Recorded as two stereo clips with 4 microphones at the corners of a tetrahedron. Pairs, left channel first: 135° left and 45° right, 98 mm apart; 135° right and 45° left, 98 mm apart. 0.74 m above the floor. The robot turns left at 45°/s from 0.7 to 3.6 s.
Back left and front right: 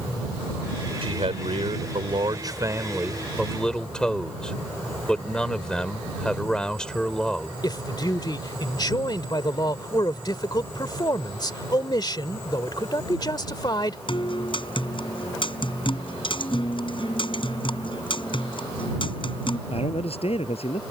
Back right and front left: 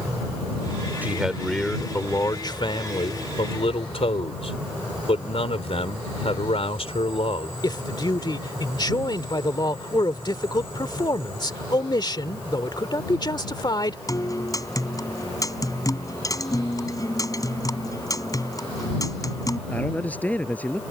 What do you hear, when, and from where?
1.0 s a man speaking: 25° right; by 7.5 s 145° right
7.6 s a man speaking: straight behind
14.1 s a guitar: 170° left
19.7 s a man speaking: 150° left